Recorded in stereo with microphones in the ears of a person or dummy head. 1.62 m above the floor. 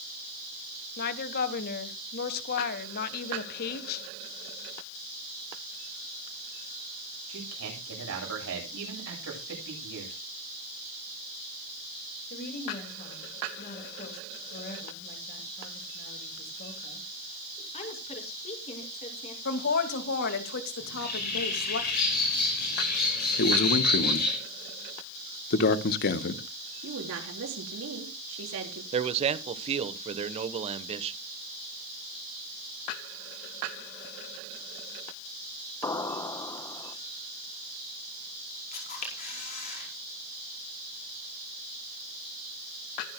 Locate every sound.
1.0 s a woman speaking: 55° left (ahead or behind), 1.3 m
7.3 s a man speaking: 85° right, 10 m
12.3 s a woman speaking: 50° left (ahead or behind), 6.5 m
17.7 s a woman speaking: 35° left (ahead or behind), 5.5 m
19.4 s a woman speaking: 65° left (ahead or behind), 2 m
20.8 s a bird: 60° left (ahead or behind), 6 m
23.4 s a man speaking: 55° left (ahead or behind), 1.0 m
26.8 s a woman speaking: 75° right (ahead or behind), 4 m
28.9 s a man speaking: 35° right (ahead or behind), 1.0 m
35.8 s an explosion: 20° left (ahead or behind), 0.9 m
38.7 s a camera shutter: 50° left (ahead or behind), 5 m